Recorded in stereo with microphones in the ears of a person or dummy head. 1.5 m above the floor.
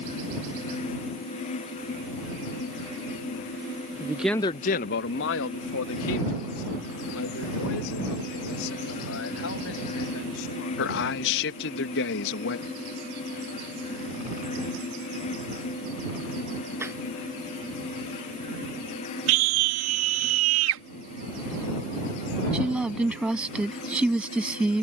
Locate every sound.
4.0 s a man speaking: 20° right (ahead or behind); by 10.7 s 85° left
10.8 s a man speaking: 65° left (ahead or behind)
16.8 s a snare drum: 10° right (ahead or behind)
19.3 s a scream: 75° right (ahead or behind)
22.5 s a woman speaking: 5° right (ahead or behind)